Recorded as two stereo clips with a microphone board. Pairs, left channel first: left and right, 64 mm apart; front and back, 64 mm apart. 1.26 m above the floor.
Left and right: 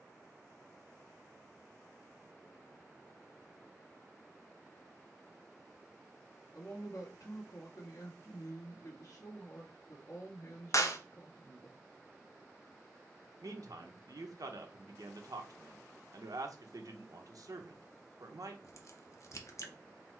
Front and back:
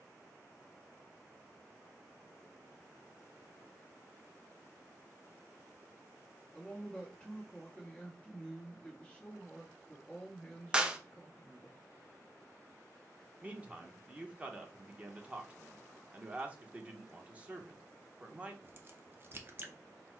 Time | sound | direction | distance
6.5 | a man speaking | 65° left | 1.2 m
10.7 | a clap | 105° left | 0.6 m
13.4 | a man speaking | 115° right | 0.9 m
18.6 | a crack | 125° left | 0.6 m